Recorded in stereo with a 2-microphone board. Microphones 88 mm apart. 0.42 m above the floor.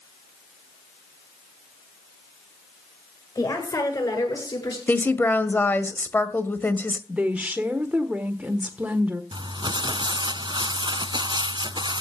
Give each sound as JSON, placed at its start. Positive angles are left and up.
{"t": 3.4, "sound": "a woman speaking", "side_deg": 45, "distance_m": 7.0}
{"t": 4.9, "sound": "a woman speaking", "side_deg": 20, "distance_m": 1.5}
{"t": 7.1, "sound": "a woman speaking", "side_deg": -15, "distance_m": 1.4}
{"t": 9.3, "sound": "crumpling", "side_deg": -65, "distance_m": 0.6}